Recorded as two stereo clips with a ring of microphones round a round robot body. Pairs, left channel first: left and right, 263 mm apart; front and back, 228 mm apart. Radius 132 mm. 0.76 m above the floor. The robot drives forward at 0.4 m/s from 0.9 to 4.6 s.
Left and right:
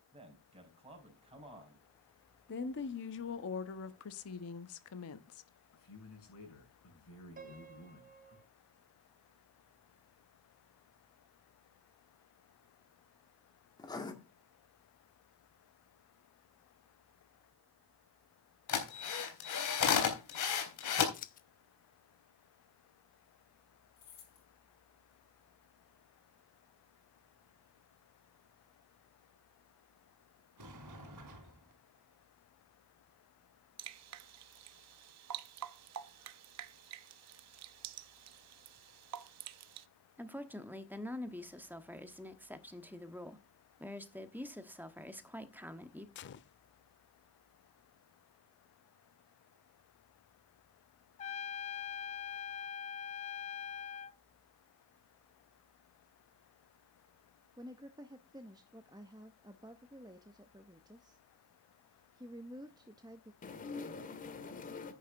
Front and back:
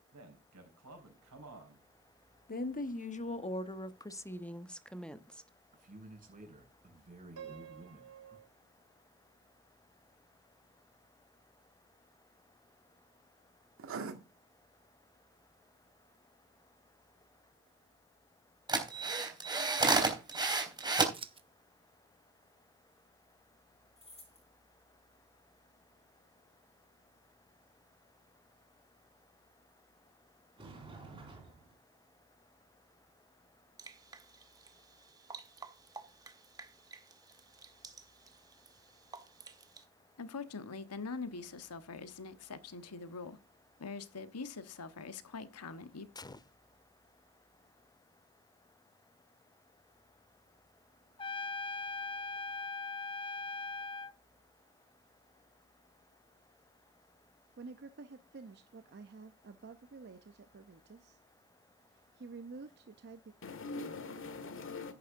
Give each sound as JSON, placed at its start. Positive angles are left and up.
{"t": 0.1, "sound": "a man speaking", "azimuth_deg": -160, "distance_m": 4.5}
{"t": 2.5, "sound": "a woman speaking", "azimuth_deg": 45, "distance_m": 1.4}
{"t": 5.7, "sound": "a man speaking", "azimuth_deg": 130, "distance_m": 7.5}
{"t": 7.4, "sound": "a piano", "azimuth_deg": -150, "distance_m": 1.2}
{"t": 13.8, "sound": "writing", "azimuth_deg": 165, "distance_m": 1.8}
{"t": 18.7, "sound": "a drill", "azimuth_deg": 110, "distance_m": 3.5}
{"t": 21.1, "sound": "scissors", "azimuth_deg": 130, "distance_m": 0.8}
{"t": 24.0, "sound": "keys jangling", "azimuth_deg": 60, "distance_m": 6.0}
{"t": 30.6, "sound": "a sliding door", "azimuth_deg": -110, "distance_m": 3.0}
{"t": 33.8, "sound": "dripping", "azimuth_deg": -105, "distance_m": 0.7}
{"t": 40.2, "sound": "a woman speaking", "azimuth_deg": -5, "distance_m": 1.1}
{"t": 46.1, "sound": "a gunshot", "azimuth_deg": 65, "distance_m": 0.5}
{"t": 51.2, "sound": "a trumpet", "azimuth_deg": 50, "distance_m": 0.6}
{"t": 57.6, "sound": "a woman speaking", "azimuth_deg": -160, "distance_m": 0.7}
{"t": 63.4, "sound": "dishes clattering", "azimuth_deg": 30, "distance_m": 1.5}